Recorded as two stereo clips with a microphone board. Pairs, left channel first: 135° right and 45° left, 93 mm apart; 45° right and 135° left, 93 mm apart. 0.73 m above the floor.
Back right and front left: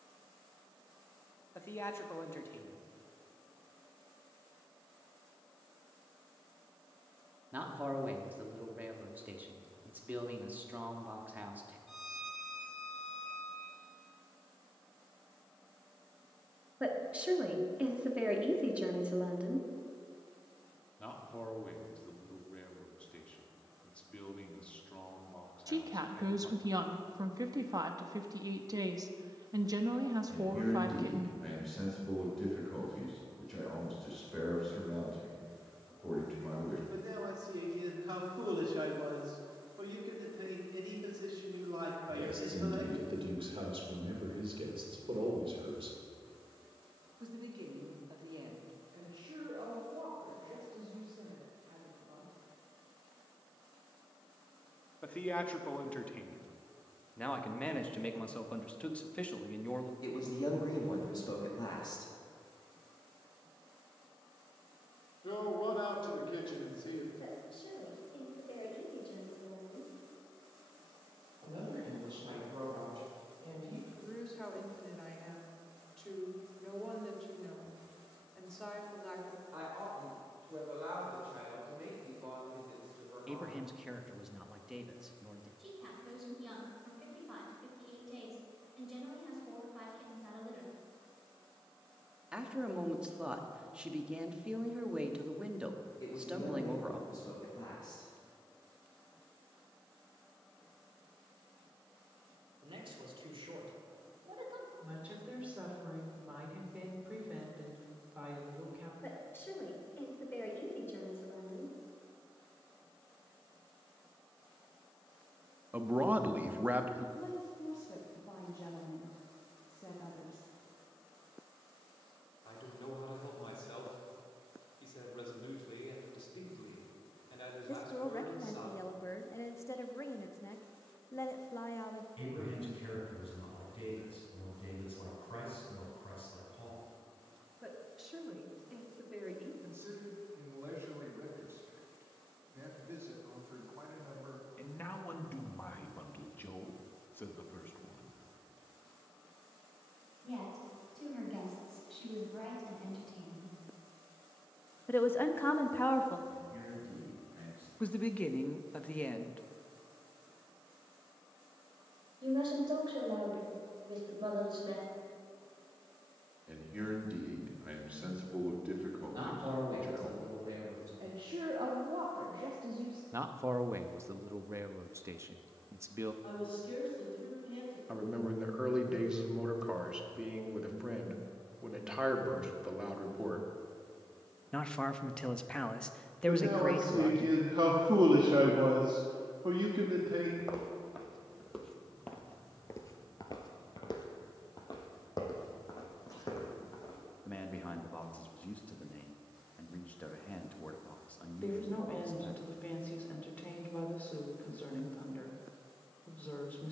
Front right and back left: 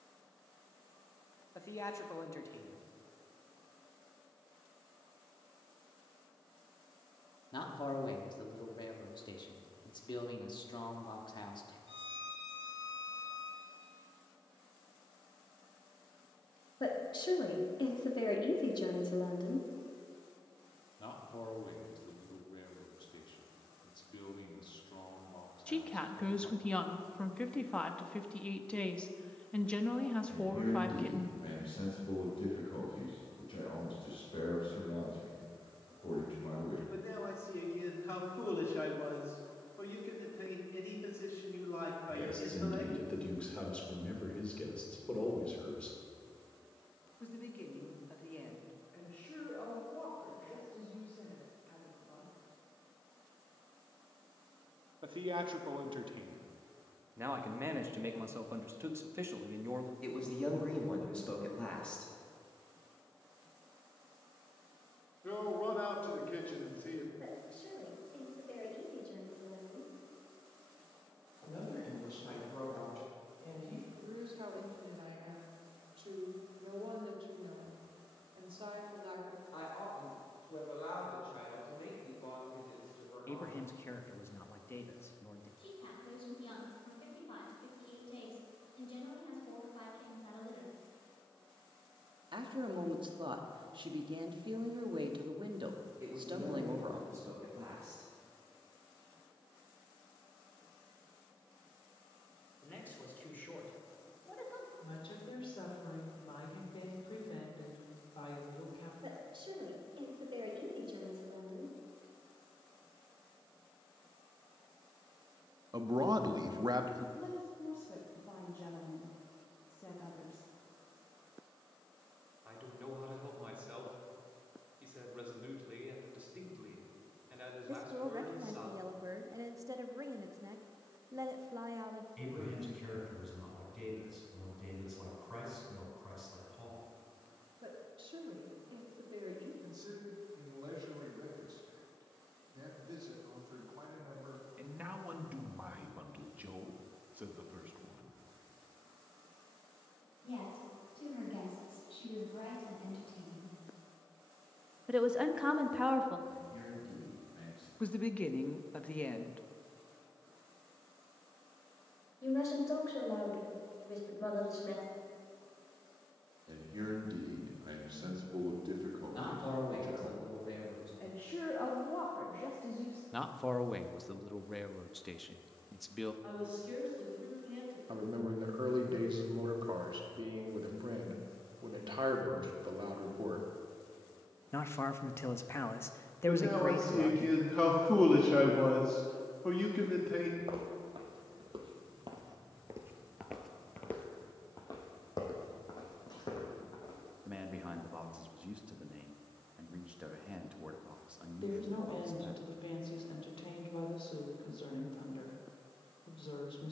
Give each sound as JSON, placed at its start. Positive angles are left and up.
{"t": 1.6, "sound": "a man speaking", "azimuth_deg": -85, "distance_m": 0.9}
{"t": 7.5, "sound": "a man speaking", "azimuth_deg": -25, "distance_m": 1.2}
{"t": 11.9, "sound": "a violin", "azimuth_deg": 135, "distance_m": 1.3}
{"t": 16.8, "sound": "a woman speaking", "azimuth_deg": -30, "distance_m": 1.4}
{"t": 21.0, "sound": "a man speaking", "azimuth_deg": -60, "distance_m": 1.4}
{"t": 25.7, "sound": "a woman speaking", "azimuth_deg": 25, "distance_m": 0.7}
{"t": 30.3, "sound": "a man speaking", "azimuth_deg": -50, "distance_m": 3.0}
{"t": 36.9, "sound": "a man speaking", "azimuth_deg": 10, "distance_m": 1.9}
{"t": 42.1, "sound": "a man speaking", "azimuth_deg": 30, "distance_m": 1.9}
{"t": 47.2, "sound": "a woman speaking", "azimuth_deg": 20, "distance_m": 1.6}
{"t": 48.9, "sound": "a woman speaking", "azimuth_deg": 25, "distance_m": 2.0}
{"t": 55.0, "sound": "a man speaking", "azimuth_deg": 150, "distance_m": 0.9}
{"t": 57.2, "sound": "a man speaking", "azimuth_deg": 160, "distance_m": 0.8}
{"t": 60.0, "sound": "a man speaking", "azimuth_deg": -120, "distance_m": 1.4}
{"t": 65.2, "sound": "a man speaking", "azimuth_deg": -115, "distance_m": 1.8}
{"t": 67.2, "sound": "a woman speaking", "azimuth_deg": -125, "distance_m": 3.5}
{"t": 71.4, "sound": "a woman speaking", "azimuth_deg": 5, "distance_m": 3.5}
{"t": 73.9, "sound": "a woman speaking", "azimuth_deg": 140, "distance_m": 2.0}
{"t": 79.5, "sound": "a woman speaking", "azimuth_deg": -25, "distance_m": 2.5}
{"t": 83.3, "sound": "a man speaking", "azimuth_deg": -35, "distance_m": 0.9}
{"t": 85.6, "sound": "a woman speaking", "azimuth_deg": -45, "distance_m": 3.5}
{"t": 92.3, "sound": "a woman speaking", "azimuth_deg": 120, "distance_m": 1.0}
{"t": 96.0, "sound": "a man speaking", "azimuth_deg": -175, "distance_m": 1.9}
{"t": 102.6, "sound": "a man speaking", "azimuth_deg": 25, "distance_m": 1.9}
{"t": 104.8, "sound": "a woman speaking", "azimuth_deg": -30, "distance_m": 2.5}
{"t": 109.0, "sound": "a woman speaking", "azimuth_deg": 160, "distance_m": 2.5}
{"t": 115.7, "sound": "a man speaking", "azimuth_deg": 110, "distance_m": 0.8}
{"t": 117.2, "sound": "a woman speaking", "azimuth_deg": -95, "distance_m": 1.3}
{"t": 122.5, "sound": "a man speaking", "azimuth_deg": -150, "distance_m": 2.0}
{"t": 127.7, "sound": "a woman speaking", "azimuth_deg": 175, "distance_m": 0.7}
{"t": 132.2, "sound": "a man speaking", "azimuth_deg": -135, "distance_m": 5.0}
{"t": 137.6, "sound": "a woman speaking", "azimuth_deg": 130, "distance_m": 1.3}
{"t": 139.6, "sound": "a man speaking", "azimuth_deg": 100, "distance_m": 2.0}
{"t": 144.6, "sound": "a man speaking", "azimuth_deg": -175, "distance_m": 0.9}
{"t": 150.2, "sound": "a woman speaking", "azimuth_deg": -50, "distance_m": 4.5}
{"t": 154.9, "sound": "a woman speaking", "azimuth_deg": -160, "distance_m": 0.7}
{"t": 156.3, "sound": "a man speaking", "azimuth_deg": -20, "distance_m": 5.0}
{"t": 157.8, "sound": "a woman speaking", "azimuth_deg": -90, "distance_m": 0.5}
{"t": 162.2, "sound": "a woman speaking", "azimuth_deg": 10, "distance_m": 3.5}
{"t": 166.5, "sound": "a man speaking", "azimuth_deg": 120, "distance_m": 1.7}
{"t": 169.1, "sound": "a man speaking", "azimuth_deg": -5, "distance_m": 4.0}
{"t": 171.0, "sound": "a woman speaking", "azimuth_deg": 20, "distance_m": 1.1}
{"t": 173.1, "sound": "a man speaking", "azimuth_deg": 45, "distance_m": 0.6}
{"t": 176.2, "sound": "a woman speaking", "azimuth_deg": -150, "distance_m": 4.5}
{"t": 177.9, "sound": "a man speaking", "azimuth_deg": 125, "distance_m": 1.3}
{"t": 184.5, "sound": "a man speaking", "azimuth_deg": -65, "distance_m": 0.5}
{"t": 186.3, "sound": "a man speaking", "azimuth_deg": 35, "distance_m": 1.0}
{"t": 190.4, "sound": "footsteps", "azimuth_deg": 130, "distance_m": 2.5}
{"t": 197.2, "sound": "a man speaking", "azimuth_deg": -170, "distance_m": 0.8}
{"t": 201.4, "sound": "a woman speaking", "azimuth_deg": -65, "distance_m": 1.7}